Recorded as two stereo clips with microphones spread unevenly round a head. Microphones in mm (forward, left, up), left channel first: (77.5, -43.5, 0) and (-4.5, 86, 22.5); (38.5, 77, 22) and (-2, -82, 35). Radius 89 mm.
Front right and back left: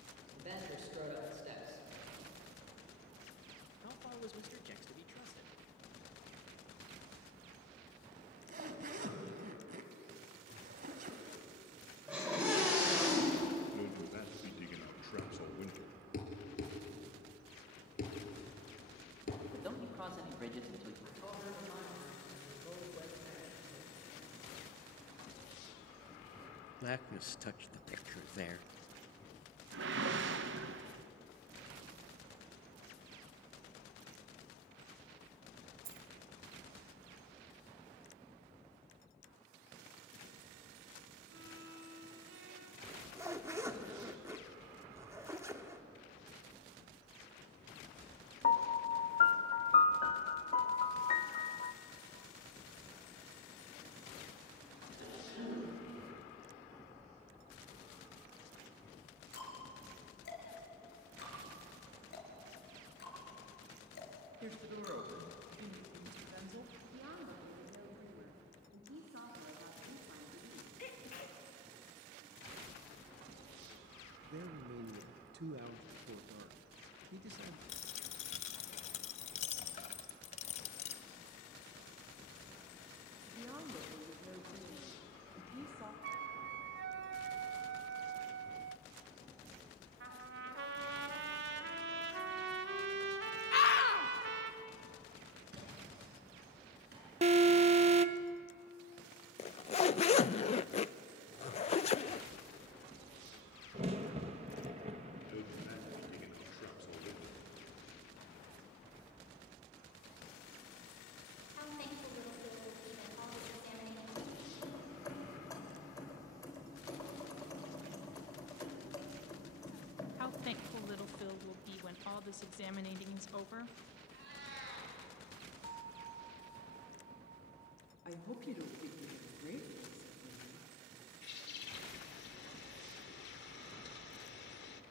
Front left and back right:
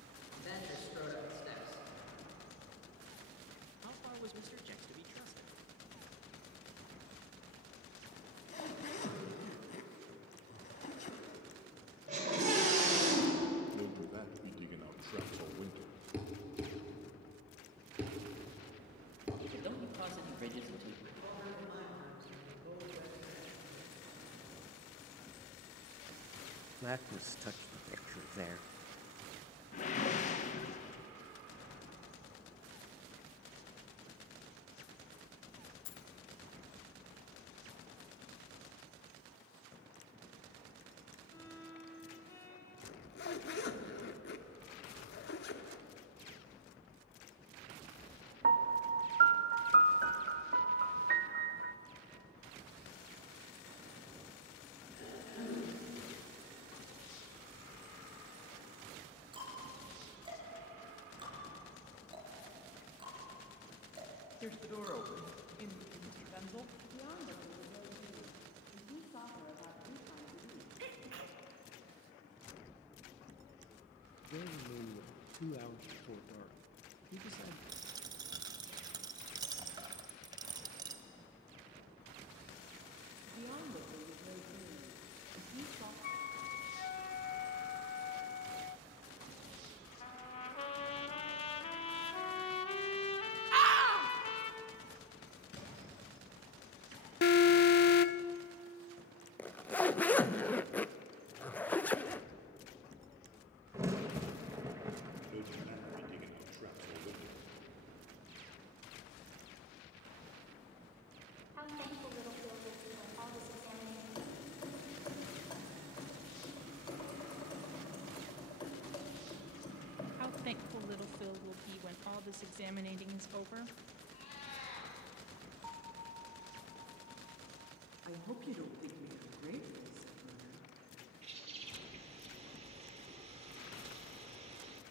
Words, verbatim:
Badger strode up the steps. How far was Mister Jex to be trusted? No to that be digging out traps all winter. But don't we cross any bridges into it? Magnus touched the picture there. There's the door open. In Mister Benzel? Yeah, we saw her about two times a week. Very mainly two hours before dark. We decided. Beyond it was very good. We saw her. Thankful little Phil will be when all this examining is over. I hope you don't think you're great.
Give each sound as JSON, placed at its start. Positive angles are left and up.
{"t": 0.3, "sound": "a man speaking", "azimuth_deg": 80, "distance_m": 5.5}
{"t": 3.8, "sound": "a man speaking", "azimuth_deg": -95, "distance_m": 0.9}
{"t": 8.1, "sound": "a zipper", "azimuth_deg": 125, "distance_m": 1.8}
{"t": 12.1, "sound": "a scream", "azimuth_deg": -155, "distance_m": 6.0}
{"t": 13.7, "sound": "a man speaking", "azimuth_deg": -40, "distance_m": 1.6}
{"t": 15.2, "sound": "a thud", "azimuth_deg": -25, "distance_m": 4.0}
{"t": 19.5, "sound": "a man speaking", "azimuth_deg": -155, "distance_m": 2.5}
{"t": 21.0, "sound": "a man speaking", "azimuth_deg": -140, "distance_m": 6.5}
{"t": 26.8, "sound": "a man speaking", "azimuth_deg": -30, "distance_m": 0.6}
{"t": 29.7, "sound": "a whoosh", "azimuth_deg": 125, "distance_m": 0.9}
{"t": 35.9, "sound": "a dropped coin", "azimuth_deg": 120, "distance_m": 1.3}
{"t": 41.3, "sound": "a violin", "azimuth_deg": 150, "distance_m": 3.5}
{"t": 42.8, "sound": "a zipper", "azimuth_deg": 55, "distance_m": 1.5}
{"t": 48.4, "sound": "a piano", "azimuth_deg": -115, "distance_m": 0.7}
{"t": 54.9, "sound": "a cough", "azimuth_deg": 115, "distance_m": 8.5}
{"t": 59.3, "sound": "ticking", "azimuth_deg": -45, "distance_m": 6.0}
{"t": 64.4, "sound": "a woman speaking", "azimuth_deg": 160, "distance_m": 2.0}
{"t": 66.8, "sound": "a woman speaking", "azimuth_deg": 140, "distance_m": 2.5}
{"t": 70.8, "sound": "a sneeze", "azimuth_deg": -105, "distance_m": 2.5}
{"t": 74.3, "sound": "a man speaking", "azimuth_deg": 115, "distance_m": 1.0}
{"t": 77.7, "sound": "a dropped coin", "azimuth_deg": -70, "distance_m": 1.2}
{"t": 83.3, "sound": "a woman speaking", "azimuth_deg": -160, "distance_m": 1.8}
{"t": 86.0, "sound": "a flute", "azimuth_deg": 115, "distance_m": 0.5}
{"t": 90.0, "sound": "a trumpet", "azimuth_deg": 130, "distance_m": 1.7}
{"t": 93.5, "sound": "a scream", "azimuth_deg": -95, "distance_m": 1.3}
{"t": 95.5, "sound": "a thud", "azimuth_deg": 110, "distance_m": 7.0}
{"t": 97.2, "sound": "an alarm", "azimuth_deg": 70, "distance_m": 0.7}
{"t": 99.4, "sound": "a zipper", "azimuth_deg": -5, "distance_m": 0.5}
{"t": 103.7, "sound": "a crack", "azimuth_deg": 180, "distance_m": 1.1}
{"t": 105.3, "sound": "a man speaking", "azimuth_deg": -60, "distance_m": 4.0}
{"t": 111.5, "sound": "a woman speaking", "azimuth_deg": -30, "distance_m": 5.5}
{"t": 114.2, "sound": "keys jangling", "azimuth_deg": 10, "distance_m": 3.5}
{"t": 120.2, "sound": "a woman speaking", "azimuth_deg": -65, "distance_m": 0.6}
{"t": 124.1, "sound": "a cat meowing", "azimuth_deg": 130, "distance_m": 5.0}
{"t": 125.6, "sound": "a bell", "azimuth_deg": 180, "distance_m": 5.0}
{"t": 128.1, "sound": "a woman speaking", "azimuth_deg": -105, "distance_m": 1.9}
{"t": 131.2, "sound": "a bird", "azimuth_deg": -55, "distance_m": 1.6}